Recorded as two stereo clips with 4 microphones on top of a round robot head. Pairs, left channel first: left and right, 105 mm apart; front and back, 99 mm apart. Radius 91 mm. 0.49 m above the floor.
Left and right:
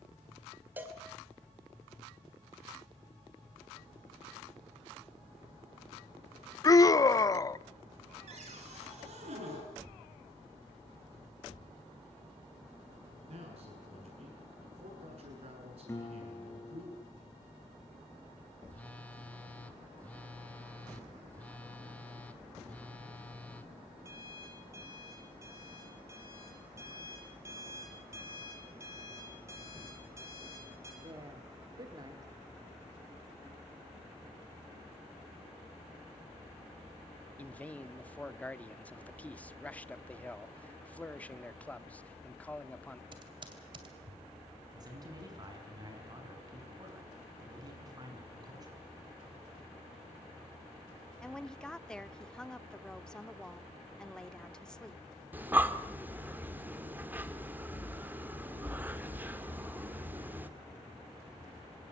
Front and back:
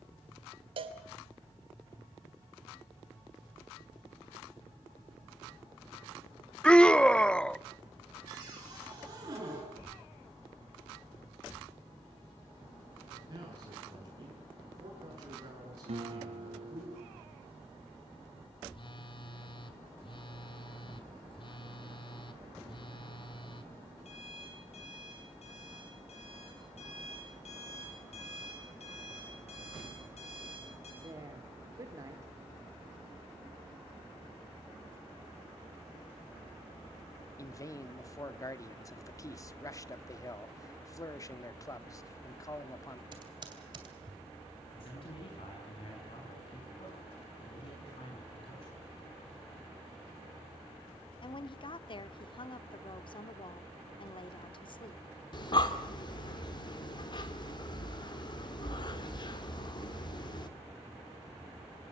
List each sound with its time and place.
0.8 s a cowbell: 160° right, 2 m
6.6 s a scream: 75° left, 0.7 m
8.3 s a cupboard door: 120° right, 5.5 m
13.3 s a man speaking: 125° right, 8 m
15.9 s a guitar: 160° left, 3 m
18.7 s a phone buzzing: 15° left, 1.9 m
24.1 s an alarm clock: 25° right, 9 m
31.0 s a woman speaking: 130° right, 1.7 m
37.4 s a man speaking: 20° left, 1.0 m
43.1 s typing on a keyboard: 135° right, 2.5 m
44.7 s a man speaking: 40° right, 7 m
51.2 s a woman speaking: 10° left, 1.0 m
55.3 s breathing: 20° right, 1.9 m